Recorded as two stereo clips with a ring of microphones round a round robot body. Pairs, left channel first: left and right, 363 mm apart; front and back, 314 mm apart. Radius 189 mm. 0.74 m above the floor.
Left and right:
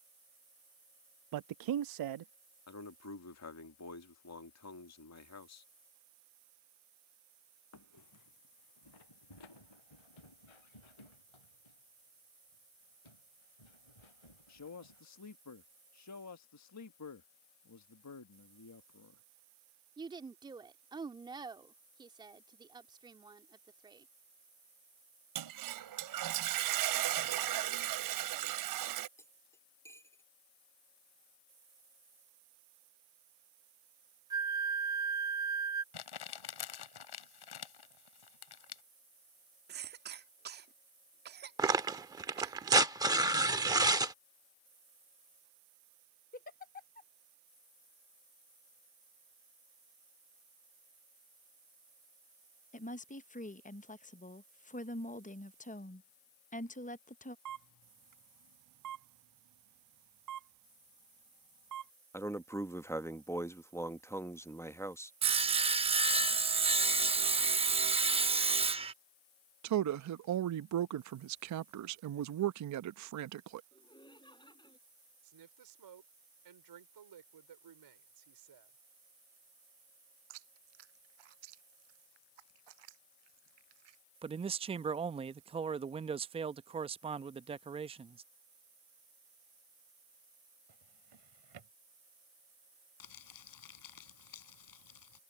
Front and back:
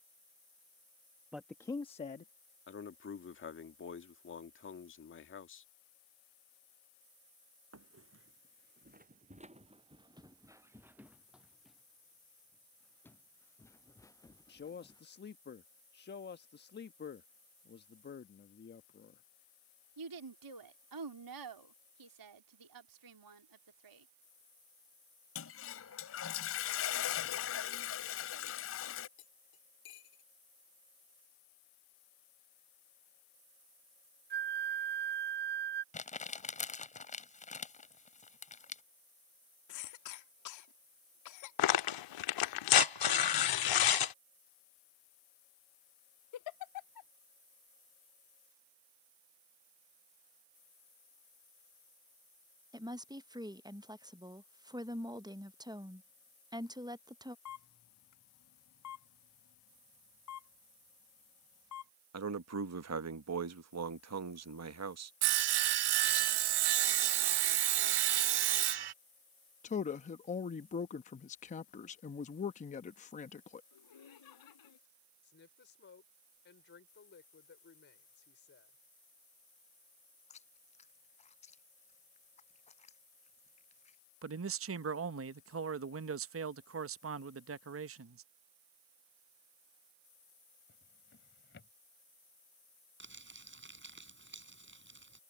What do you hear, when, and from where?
1.3 s a man speaking: 95° right; by 2.3 s 65° right
2.7 s a man speaking: 50° left
7.7 s footsteps: 140° left; by 15.0 s 75° left
14.5 s a man speaking: 55° left
20.0 s a woman speaking: 170° right
25.4 s a toilet flushing: 55° right
29.2 s cutlery clinking: 5° left
34.3 s a flute: 160° right
35.9 s crumpling: 65° left
39.7 s a cough: 30° right
41.6 s tearing paper: 10° right
46.3 s a giggle: 25° left
52.7 s a woman speaking: 120° left
57.5 s a camera shutter: 50° right
62.1 s a man speaking: 170° left
65.2 s sawing: 165° right
69.6 s a woman speaking: 65° right
73.7 s laughter: 10° left
75.2 s a woman speaking: 60° right
80.3 s chewing: 75° right
84.2 s a man speaking: 160° right
90.7 s a drawer: 60° right
93.0 s crumpling: 125° left